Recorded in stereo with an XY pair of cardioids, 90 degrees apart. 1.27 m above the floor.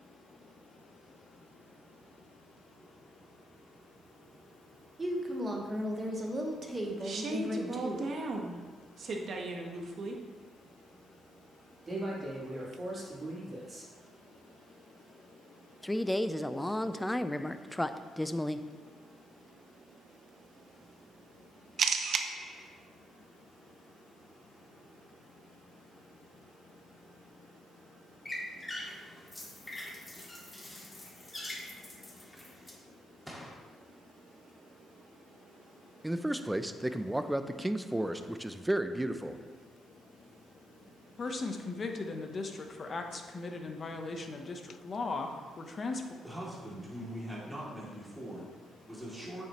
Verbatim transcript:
You come along, Colonel. There is a little table. The shades are brought down, said Diana ruefully. Day by day, we are forced to believe this. Three days is a long time, remarked Trot dismally. In the first place, they can walk about the King's Forest, which is very beautiful. Persons convicted in the district for acts committed in violation of district law were transported. The husband, whom we had not met before, was a short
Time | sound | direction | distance
5.0 | a woman speaking | 25° right | 1.4 m
7.0 | a woman speaking | 60° right | 1.4 m
11.9 | a man speaking | 30° right | 3 m
15.8 | a woman speaking | 5° left | 0.5 m
21.8 | a camera shutter | 55° right | 0.7 m
28.2 | a squeak | 20° left | 1.7 m
33.3 | a gunshot | straight ahead | 1.9 m
36.0 | a man speaking | 10° right | 0.5 m
41.2 | a woman speaking | 40° left | 1.0 m
46.2 | a man speaking | straight ahead | 3 m